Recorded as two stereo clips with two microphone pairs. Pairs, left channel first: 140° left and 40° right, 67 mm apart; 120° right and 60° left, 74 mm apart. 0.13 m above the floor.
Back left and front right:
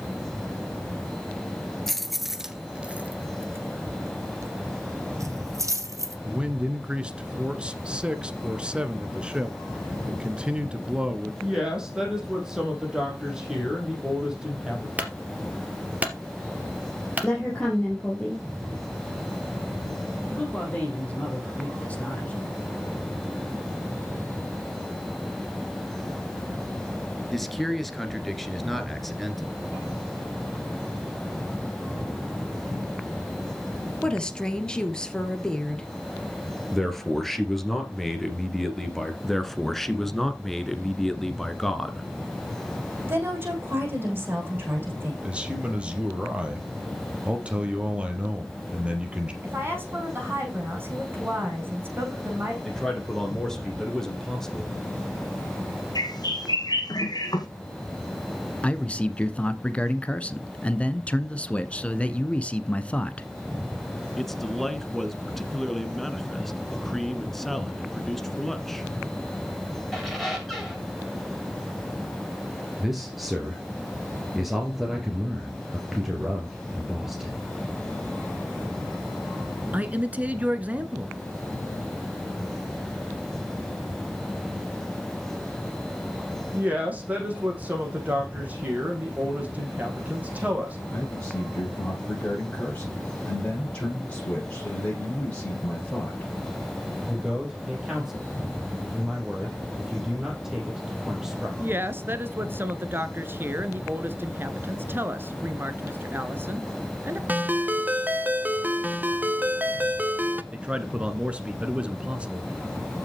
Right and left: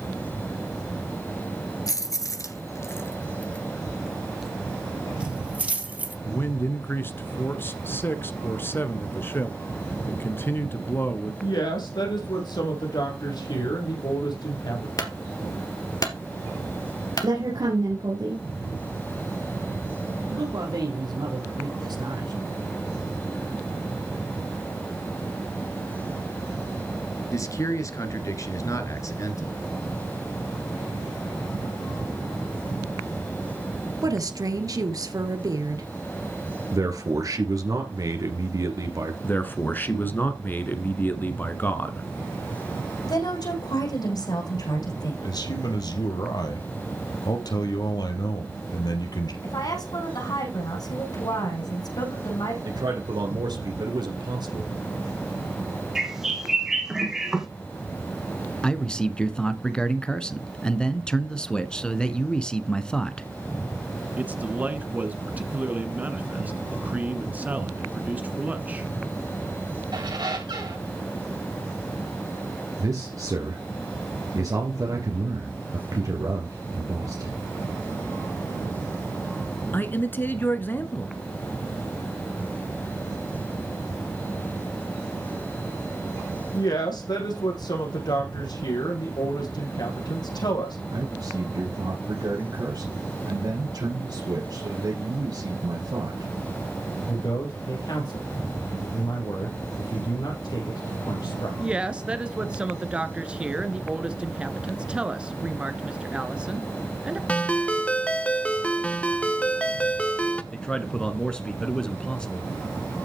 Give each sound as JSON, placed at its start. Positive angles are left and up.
{"t": 1.9, "sound": "keys jangling", "azimuth_deg": -135, "distance_m": 1.7}
{"t": 6.2, "sound": "a man speaking", "azimuth_deg": -100, "distance_m": 1.2}
{"t": 11.4, "sound": "a woman speaking", "azimuth_deg": -120, "distance_m": 4.0}
{"t": 15.0, "sound": "a clunk", "azimuth_deg": -105, "distance_m": 3.0}
{"t": 17.2, "sound": "a woman speaking", "azimuth_deg": 65, "distance_m": 3.5}
{"t": 20.3, "sound": "a man speaking", "azimuth_deg": 70, "distance_m": 5.0}
{"t": 27.3, "sound": "a man speaking", "azimuth_deg": -135, "distance_m": 2.0}
{"t": 34.0, "sound": "a woman speaking", "azimuth_deg": 65, "distance_m": 2.5}
{"t": 36.7, "sound": "a man speaking", "azimuth_deg": 55, "distance_m": 3.0}
{"t": 39.2, "sound": "a man speaking", "azimuth_deg": -135, "distance_m": 1.5}
{"t": 43.1, "sound": "a woman speaking", "azimuth_deg": -100, "distance_m": 6.5}
{"t": 45.2, "sound": "a man speaking", "azimuth_deg": -110, "distance_m": 3.0}
{"t": 49.4, "sound": "a woman speaking", "azimuth_deg": -100, "distance_m": 7.5}
{"t": 52.6, "sound": "a man speaking", "azimuth_deg": 55, "distance_m": 4.5}
{"t": 56.0, "sound": "a bird", "azimuth_deg": 140, "distance_m": 2.5}
{"t": 58.6, "sound": "a man speaking", "azimuth_deg": 180, "distance_m": 1.1}
{"t": 64.2, "sound": "a man speaking", "azimuth_deg": 55, "distance_m": 1.7}
{"t": 69.9, "sound": "a squeak", "azimuth_deg": 55, "distance_m": 6.5}
{"t": 72.8, "sound": "a man speaking", "azimuth_deg": 45, "distance_m": 2.0}
{"t": 79.7, "sound": "a man speaking", "azimuth_deg": -85, "distance_m": 1.3}
{"t": 86.5, "sound": "a woman speaking", "azimuth_deg": -110, "distance_m": 5.0}
{"t": 90.9, "sound": "a man speaking", "azimuth_deg": 70, "distance_m": 6.0}
{"t": 97.0, "sound": "a man speaking", "azimuth_deg": -125, "distance_m": 4.0}
{"t": 101.6, "sound": "a woman speaking", "azimuth_deg": -10, "distance_m": 1.3}
{"t": 107.3, "sound": "a ringtone", "azimuth_deg": -65, "distance_m": 0.9}
{"t": 110.5, "sound": "a man speaking", "azimuth_deg": -65, "distance_m": 1.1}